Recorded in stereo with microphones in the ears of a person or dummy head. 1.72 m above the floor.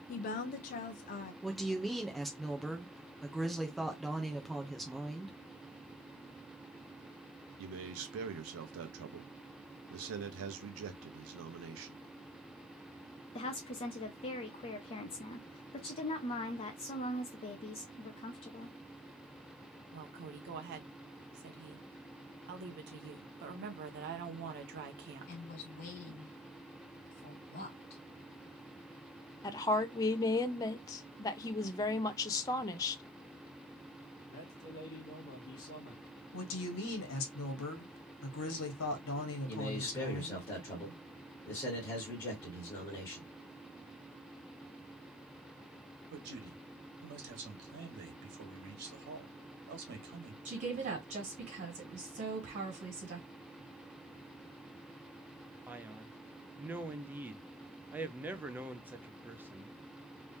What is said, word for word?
He bound the child's eye. What do you mean? Asked Milburn, a grisly thought dawning upon his mind. You may spare yourself that trouble. The Senate has rejected his nomination. The House presented a very queer appearance now, but she did not mind that so long as the babies were comfortable. Well, Cody, go ahead, said he. I'll leave it to you, but remember that I don't want a dry camp. And was waiting for what? At heart, we may admit that he was very much astonished. That's the Lady Noma he summoned. What do you mean? Asked Milburn, a grisly thought dawning upon his mind. You may spare yourself that trouble. The Senate has rejected his nomination. But Judy, we must have some plan made before we reach the hall. Else may coming. She gave it up just because it was so powerfully seductive. Ion. No, indeed. I have never known such a person.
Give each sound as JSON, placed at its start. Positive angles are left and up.
{"t": 0.1, "sound": "a woman speaking", "side_deg": 45, "distance_m": 0.8}
{"t": 1.4, "sound": "a woman speaking", "side_deg": 0, "distance_m": 0.6}
{"t": 7.6, "sound": "a man speaking", "side_deg": -70, "distance_m": 0.8}
{"t": 13.3, "sound": "a woman speaking", "side_deg": 30, "distance_m": 0.7}
{"t": 19.9, "sound": "a woman speaking", "side_deg": -50, "distance_m": 0.9}
{"t": 25.3, "sound": "a woman speaking", "side_deg": 45, "distance_m": 2.0}
{"t": 29.4, "sound": "a woman speaking", "side_deg": 20, "distance_m": 0.6}
{"t": 34.3, "sound": "a man speaking", "side_deg": 50, "distance_m": 1.7}
{"t": 36.3, "sound": "a woman speaking", "side_deg": 75, "distance_m": 1.4}
{"t": 39.5, "sound": "a man speaking", "side_deg": 20, "distance_m": 1.5}
{"t": 46.1, "sound": "a man speaking", "side_deg": -50, "distance_m": 1.6}
{"t": 50.5, "sound": "a woman speaking", "side_deg": -45, "distance_m": 2.0}
{"t": 55.7, "sound": "a man speaking", "side_deg": -15, "distance_m": 0.7}